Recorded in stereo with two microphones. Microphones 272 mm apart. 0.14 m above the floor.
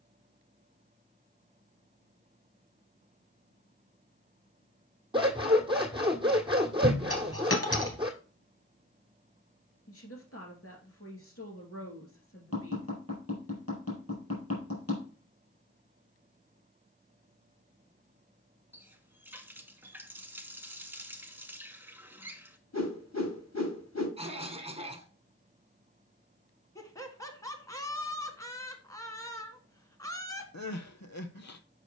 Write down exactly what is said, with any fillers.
You should have thought of that before you stole the rose, said the bee.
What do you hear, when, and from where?
5.1 s scissors: 20° right (ahead or behind), 1.4 m
7.1 s a dropped coin: 55° left (ahead or behind), 1.2 m
9.9 s a woman speaking: 55° left (ahead or behind), 2.5 m
12.5 s tapping: 60° left (ahead or behind), 3 m
18.7 s a running tap: 10° right (ahead or behind), 0.7 m
22.7 s a whoosh: 75° left (ahead or behind), 4 m
24.2 s a cough: 25° right (ahead or behind), 1.1 m
26.8 s laughter: 10° left (ahead or behind), 1.3 m
30.5 s crying: 85° left, 0.7 m